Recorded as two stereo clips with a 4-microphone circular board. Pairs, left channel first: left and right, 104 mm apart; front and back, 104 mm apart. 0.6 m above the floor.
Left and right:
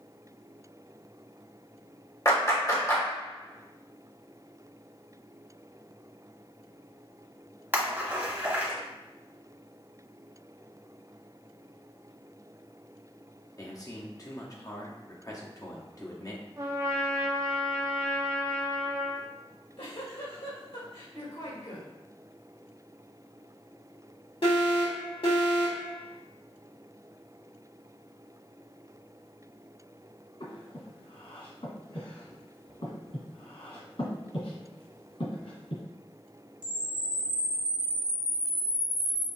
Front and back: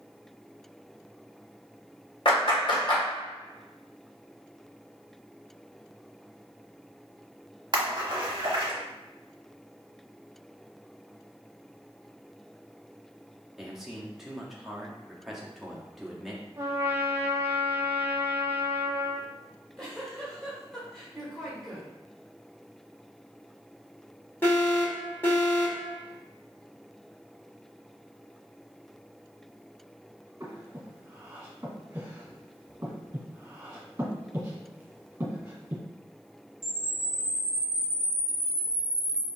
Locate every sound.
2.2 s a clap: 35° left, 1.7 m
7.7 s a splash: 155° right, 1.1 m
13.6 s a man speaking: 95° left, 0.9 m
16.6 s a trumpet: 130° right, 0.6 m
19.5 s a giggle: 85° left, 1.8 m
24.4 s an alarm: 70° left, 1.4 m
30.4 s breathing: 115° left, 1.3 m
36.6 s a camera shutter: 100° right, 1.1 m